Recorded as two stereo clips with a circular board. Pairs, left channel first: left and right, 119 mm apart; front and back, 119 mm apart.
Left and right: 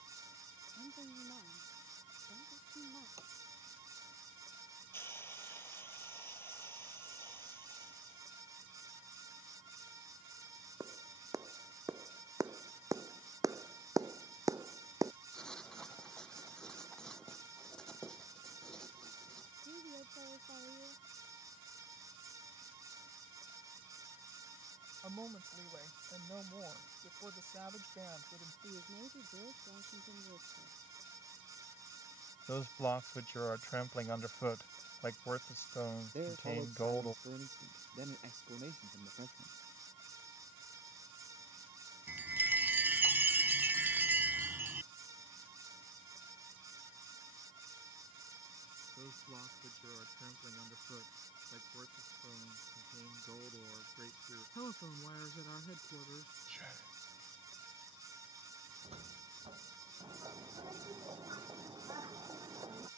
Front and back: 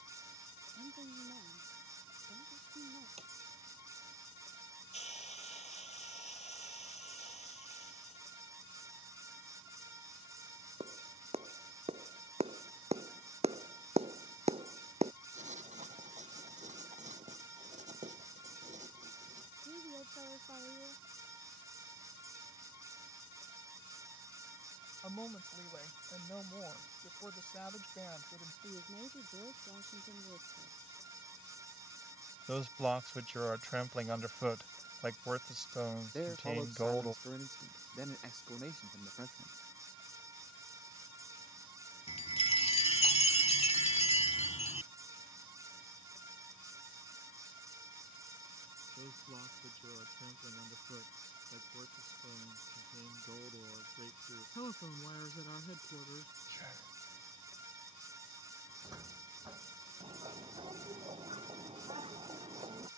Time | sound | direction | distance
0.8 | a woman speaking | 160° right | ?
3.2 | a sliding door | 155° right | ?
4.9 | a hiss | 20° left | ?
10.8 | a clap | 150° right | ?
15.3 | writing | 175° left | ?
19.6 | a woman speaking | 115° right | ?
25.0 | a woman speaking | 65° right | ?
28.6 | a woman speaking | 105° right | ?
32.5 | a man speaking | 100° left | ?
36.1 | a man speaking | 90° right | ?
42.1 | a chime | 20° right | ?
49.0 | a man speaking | 155° right | ?
54.5 | a woman speaking | 40° left | ?
56.5 | whispering | 165° right | ?
58.7 | a cupboard door | 120° right | ?
60.0 | a bird | 145° right | ?